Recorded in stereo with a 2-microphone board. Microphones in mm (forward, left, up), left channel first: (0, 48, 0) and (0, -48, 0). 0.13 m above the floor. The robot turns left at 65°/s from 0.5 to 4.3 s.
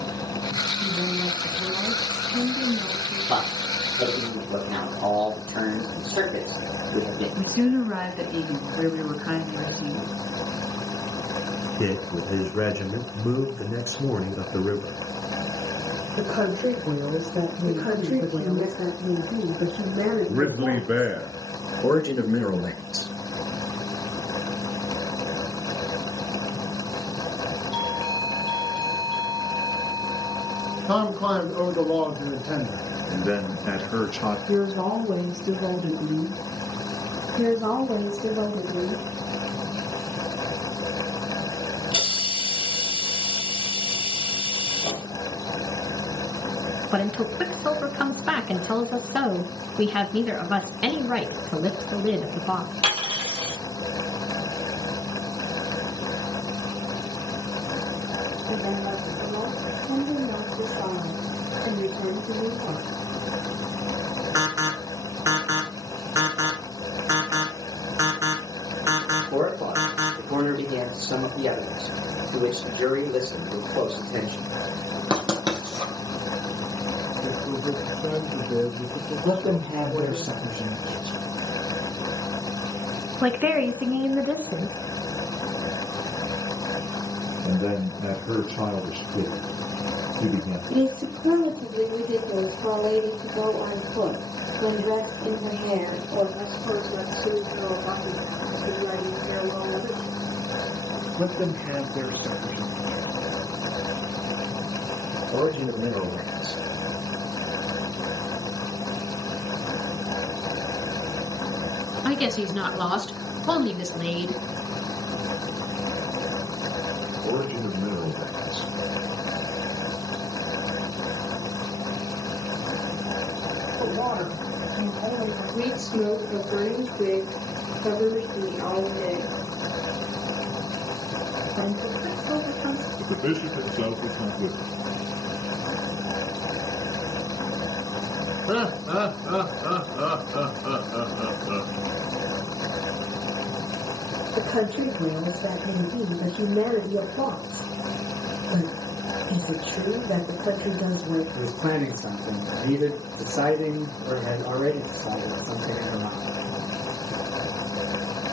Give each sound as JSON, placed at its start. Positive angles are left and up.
{"t": 0.8, "sound": "a woman speaking", "azimuth_deg": 45, "distance_m": 1.6}
{"t": 3.3, "sound": "a man speaking", "side_deg": -25, "distance_m": 5.0}
{"t": 7.4, "sound": "a woman speaking", "side_deg": -15, "distance_m": 1.6}
{"t": 11.8, "sound": "a man speaking", "side_deg": 30, "distance_m": 1.2}
{"t": 16.2, "sound": "a woman speaking", "side_deg": -40, "distance_m": 3.0}
{"t": 17.7, "sound": "a woman speaking", "side_deg": -70, "distance_m": 5.5}
{"t": 20.3, "sound": "a man speaking", "side_deg": -20, "distance_m": 1.5}
{"t": 21.8, "sound": "a man speaking", "side_deg": 35, "distance_m": 1.4}
{"t": 27.7, "sound": "a doorbell", "side_deg": -70, "distance_m": 4.5}
{"t": 30.9, "sound": "a man speaking", "side_deg": -10, "distance_m": 1.4}
{"t": 33.1, "sound": "a man speaking", "side_deg": 5, "distance_m": 1.3}
{"t": 34.5, "sound": "a woman speaking", "side_deg": -45, "distance_m": 2.0}
{"t": 37.4, "sound": "a woman speaking", "side_deg": -35, "distance_m": 2.5}
{"t": 41.8, "sound": "a hiss", "side_deg": 65, "distance_m": 1.0}
{"t": 46.9, "sound": "a woman speaking", "side_deg": -10, "distance_m": 1.2}
{"t": 52.8, "sound": "cutlery clinking", "side_deg": -65, "distance_m": 2.0}
{"t": 58.5, "sound": "a woman speaking", "side_deg": -80, "distance_m": 6.0}
{"t": 64.3, "sound": "an alarm", "side_deg": -30, "distance_m": 1.9}
{"t": 69.2, "sound": "a man speaking", "side_deg": -60, "distance_m": 5.0}
{"t": 75.1, "sound": "writing", "side_deg": -50, "distance_m": 2.5}
{"t": 77.2, "sound": "a man speaking", "side_deg": -10, "distance_m": 1.2}
{"t": 79.2, "sound": "a man speaking", "side_deg": -60, "distance_m": 4.0}
{"t": 83.2, "sound": "a woman speaking", "side_deg": -20, "distance_m": 1.0}
{"t": 87.4, "sound": "a man speaking", "side_deg": -55, "distance_m": 2.5}
{"t": 90.7, "sound": "a woman speaking", "side_deg": -65, "distance_m": 3.5}
{"t": 96.4, "sound": "a woman speaking", "side_deg": -50, "distance_m": 2.5}
{"t": 101.2, "sound": "a man speaking", "side_deg": -20, "distance_m": 1.6}
{"t": 105.3, "sound": "a man speaking", "side_deg": -70, "distance_m": 5.0}
{"t": 112.0, "sound": "a woman speaking", "side_deg": -5, "distance_m": 1.4}
{"t": 117.2, "sound": "a man speaking", "side_deg": -70, "distance_m": 3.5}
{"t": 123.8, "sound": "a woman speaking", "side_deg": -45, "distance_m": 3.5}
{"t": 125.5, "sound": "a woman speaking", "side_deg": -5, "distance_m": 2.5}
{"t": 131.6, "sound": "a woman speaking", "side_deg": -40, "distance_m": 1.4}
{"t": 133.0, "sound": "a man speaking", "side_deg": -35, "distance_m": 1.8}
{"t": 138.5, "sound": "laughter", "side_deg": -10, "distance_m": 1.4}
{"t": 144.4, "sound": "a woman speaking", "side_deg": -65, "distance_m": 3.0}
{"t": 151.3, "sound": "a man speaking", "side_deg": -75, "distance_m": 5.0}